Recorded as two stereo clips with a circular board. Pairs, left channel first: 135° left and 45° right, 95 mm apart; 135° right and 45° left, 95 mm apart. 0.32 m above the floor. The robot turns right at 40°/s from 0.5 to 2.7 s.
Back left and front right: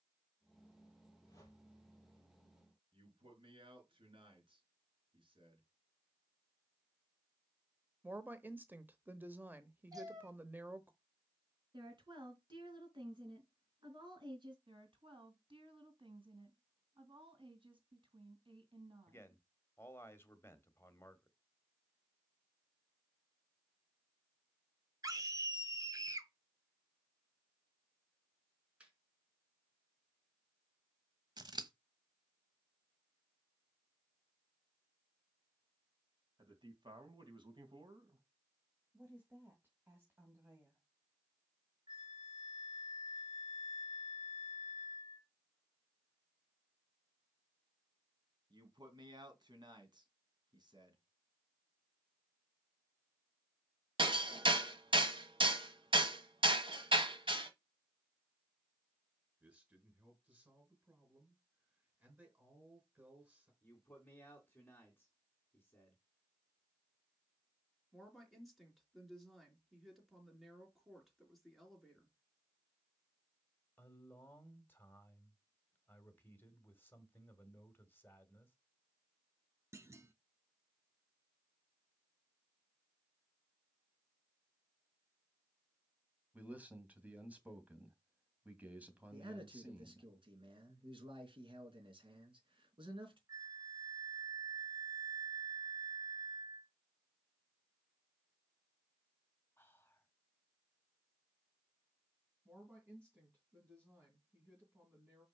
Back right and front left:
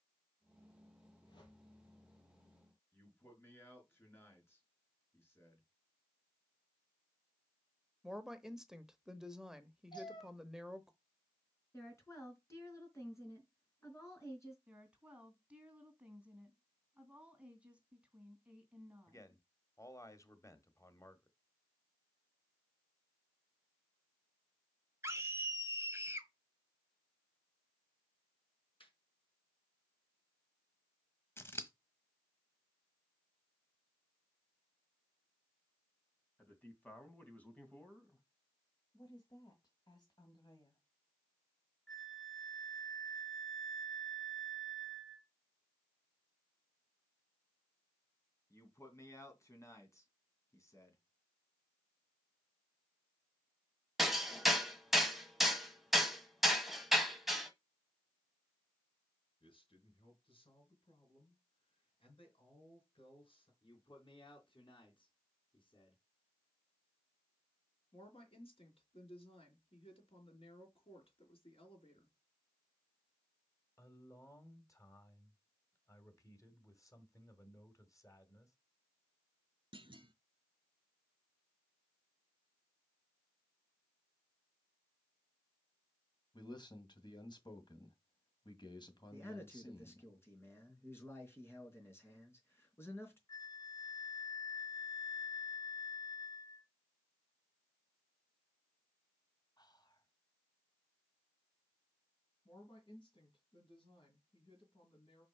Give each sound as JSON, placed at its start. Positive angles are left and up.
{"t": 1.3, "sound": "a whoosh", "azimuth_deg": -175, "distance_m": 3.5}
{"t": 2.9, "sound": "a man speaking", "azimuth_deg": -70, "distance_m": 4.5}
{"t": 8.0, "sound": "a woman speaking", "azimuth_deg": -30, "distance_m": 0.9}
{"t": 9.9, "sound": "a cat meowing", "azimuth_deg": -95, "distance_m": 2.5}
{"t": 11.7, "sound": "a woman speaking", "azimuth_deg": -75, "distance_m": 4.0}
{"t": 14.7, "sound": "a woman speaking", "azimuth_deg": -30, "distance_m": 2.5}
{"t": 19.1, "sound": "a man speaking", "azimuth_deg": -175, "distance_m": 1.3}
{"t": 25.0, "sound": "a scream", "azimuth_deg": -10, "distance_m": 1.5}
{"t": 28.8, "sound": "laughter", "azimuth_deg": -120, "distance_m": 4.5}
{"t": 31.4, "sound": "scissors", "azimuth_deg": -75, "distance_m": 1.1}
{"t": 36.4, "sound": "a man speaking", "azimuth_deg": -65, "distance_m": 2.5}
{"t": 38.9, "sound": "a woman speaking", "azimuth_deg": -105, "distance_m": 2.0}
{"t": 41.9, "sound": "a flute", "azimuth_deg": -40, "distance_m": 1.5}
{"t": 48.5, "sound": "a man speaking", "azimuth_deg": -80, "distance_m": 2.5}
{"t": 54.0, "sound": "hammering", "azimuth_deg": -40, "distance_m": 1.6}
{"t": 59.4, "sound": "a man speaking", "azimuth_deg": -115, "distance_m": 5.0}
{"t": 63.6, "sound": "a man speaking", "azimuth_deg": -155, "distance_m": 3.0}
{"t": 67.9, "sound": "a woman speaking", "azimuth_deg": -135, "distance_m": 3.5}
{"t": 73.8, "sound": "a man speaking", "azimuth_deg": -170, "distance_m": 1.9}
{"t": 79.7, "sound": "a clunk", "azimuth_deg": 15, "distance_m": 0.8}
{"t": 86.3, "sound": "a man speaking", "azimuth_deg": -115, "distance_m": 2.0}
{"t": 89.1, "sound": "a man speaking", "azimuth_deg": -70, "distance_m": 3.5}
{"t": 93.3, "sound": "a flute", "azimuth_deg": -90, "distance_m": 0.9}
{"t": 99.6, "sound": "whispering", "azimuth_deg": -165, "distance_m": 1.6}
{"t": 102.5, "sound": "a woman speaking", "azimuth_deg": -110, "distance_m": 3.5}